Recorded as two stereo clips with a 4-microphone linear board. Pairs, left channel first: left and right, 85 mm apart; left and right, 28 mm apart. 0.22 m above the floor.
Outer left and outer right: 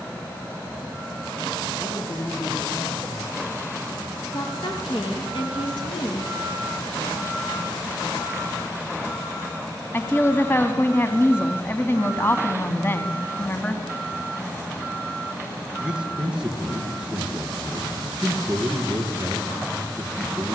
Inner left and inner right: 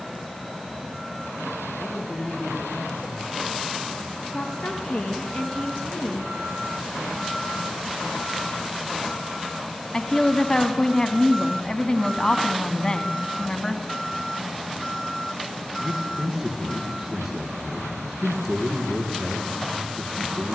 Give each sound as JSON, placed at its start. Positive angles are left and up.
{"t": 1.8, "sound": "a man speaking", "side_deg": 75, "distance_m": 7.0}
{"t": 4.3, "sound": "a woman speaking", "side_deg": 65, "distance_m": 4.5}
{"t": 9.9, "sound": "a woman speaking", "side_deg": 25, "distance_m": 2.0}
{"t": 15.8, "sound": "a man speaking", "side_deg": -10, "distance_m": 4.0}